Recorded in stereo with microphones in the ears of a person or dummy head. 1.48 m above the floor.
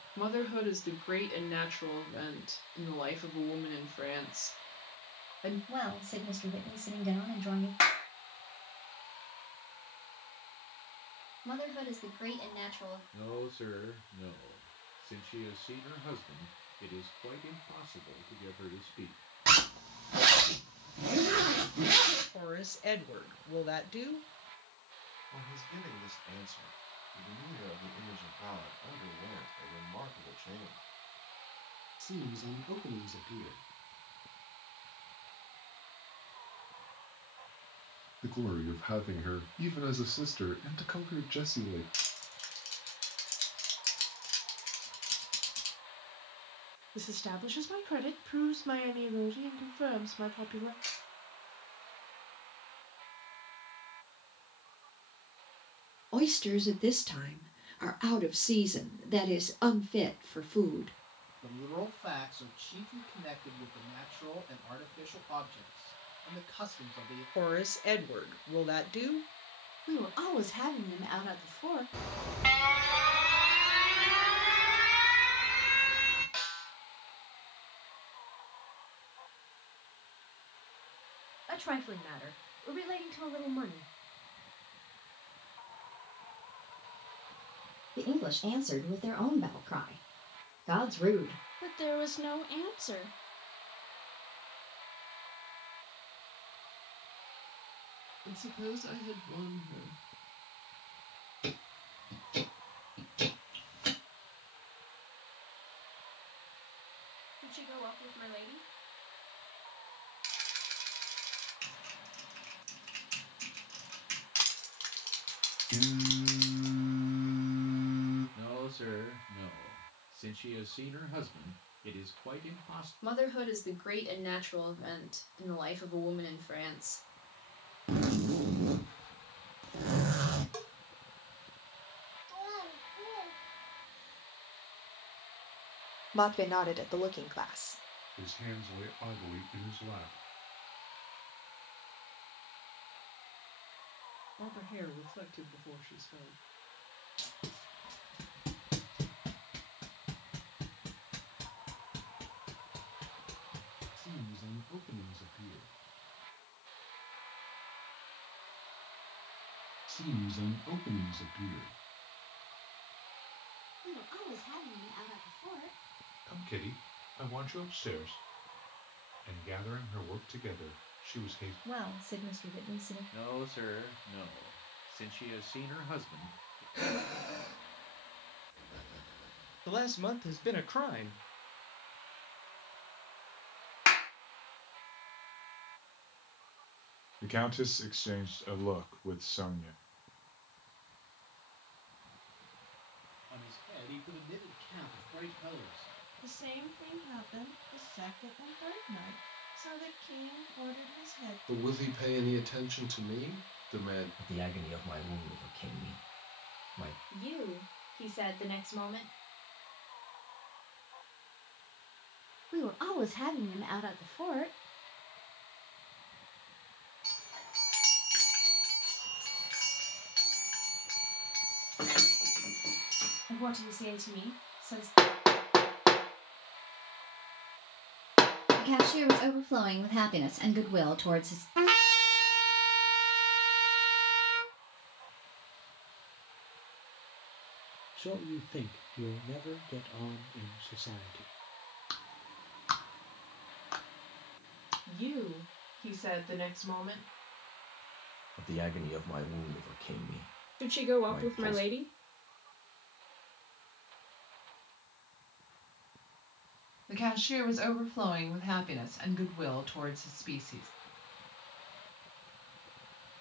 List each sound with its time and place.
0.2 s a woman speaking: 50° left (ahead or behind), 0.8 m
5.7 s a woman speaking: 10° right (ahead or behind), 1.6 m
7.8 s a clap: 35° left (ahead or behind), 0.9 m
11.4 s a woman speaking: 20° left (ahead or behind), 1.3 m
13.1 s a man speaking: 60° left (ahead or behind), 0.6 m
19.5 s a zipper: 50° right (ahead or behind), 0.7 m
22.3 s a woman speaking: 55° left (ahead or behind), 0.6 m
25.3 s a man speaking: centre (ahead or behind), 1.6 m
32.0 s a man speaking: 60° right (ahead or behind), 1.0 m
38.2 s a man speaking: 15° left (ahead or behind), 1.3 m
41.9 s crushing: 65° left (ahead or behind), 1.0 m
47.0 s a woman speaking: 65° right (ahead or behind), 0.8 m
50.8 s a camera shutter: 50° left (ahead or behind), 1.1 m
56.1 s a woman speaking: centre (ahead or behind), 0.6 m
61.4 s a man speaking: 20° right (ahead or behind), 1.6 m
67.3 s a woman speaking: 65° left (ahead or behind), 0.5 m
69.9 s a woman speaking: 60° left (ahead or behind), 0.8 m
71.9 s an alarm: 5° left (ahead or behind), 1.3 m
76.3 s a snare drum: 5° left (ahead or behind), 0.8 m
81.5 s a woman speaking: 5° right (ahead or behind), 0.8 m
88.0 s a woman speaking: 15° right (ahead or behind), 0.8 m
91.6 s a woman speaking: 25° left (ahead or behind), 0.6 m
98.2 s a woman speaking: 80° right, 1.3 m
101.4 s ticking: 65° right (ahead or behind), 1.3 m
107.4 s a woman speaking: 55° right (ahead or behind), 1.0 m
110.2 s a camera shutter: 45° right (ahead or behind), 0.7 m
111.6 s typing on a keyboard: 60° right (ahead or behind), 0.8 m
114.3 s crushing: 10° left (ahead or behind), 0.8 m
115.7 s singing: 25° right (ahead or behind), 1.8 m
118.3 s a man speaking: 65° right (ahead or behind), 0.7 m
123.0 s a woman speaking: 65° left (ahead or behind), 1.0 m
127.9 s a zipper: 70° right (ahead or behind), 0.6 m
130.5 s a bell: 15° right (ahead or behind), 0.6 m
132.3 s a child speaking: 20° right (ahead or behind), 1.3 m
136.1 s a woman speaking: 20° left (ahead or behind), 0.5 m
138.2 s a man speaking: 40° right (ahead or behind), 1.1 m
144.4 s a woman speaking: 45° left (ahead or behind), 0.9 m
147.2 s tape being pulled: 20° left (ahead or behind), 0.7 m
154.0 s a man speaking: 10° left (ahead or behind), 1.0 m
159.9 s a man speaking: centre (ahead or behind), 1.1 m
163.8 s a woman speaking: 80° right, 1.3 m
166.3 s a man speaking: centre (ahead or behind), 1.3 m
171.7 s a woman speaking: 20° right (ahead or behind), 0.6 m
173.1 s a man speaking: 40° left (ahead or behind), 0.6 m
176.7 s breathing: 20° left (ahead or behind), 0.9 m
179.7 s a man speaking: 55° left (ahead or behind), 0.5 m
183.9 s a clap: 50° left (ahead or behind), 0.5 m
187.2 s a man speaking: 5° left (ahead or behind), 0.8 m
193.3 s a man speaking: 55° right (ahead or behind), 1.0 m
196.2 s a woman speaking: 70° right (ahead or behind), 0.9 m
201.5 s a man speaking: 70° right (ahead or behind), 1.1 m
204.2 s a man speaking: 5° right (ahead or behind), 1.6 m
207.1 s a woman speaking: 35° left (ahead or behind), 1.0 m
212.5 s a woman speaking: 10° right (ahead or behind), 0.5 m
217.0 s a chime: 20° left (ahead or behind), 0.6 m
223.3 s a woman speaking: 15° left (ahead or behind), 1.3 m
225.0 s hammering: centre (ahead or behind), 0.6 m
228.6 s a woman speaking: 50° right (ahead or behind), 0.6 m
231.6 s a trumpet: 70° right (ahead or behind), 0.5 m
238.0 s a man speaking: 15° left (ahead or behind), 0.5 m
241.9 s a clap: 60° left (ahead or behind), 0.6 m
244.9 s a woman speaking: 25° right (ahead or behind), 1.5 m
248.4 s a man speaking: 15° left (ahead or behind), 0.7 m
250.6 s a woman speaking: 15° right (ahead or behind), 0.7 m
256.9 s a woman speaking: 5° left (ahead or behind), 1.5 m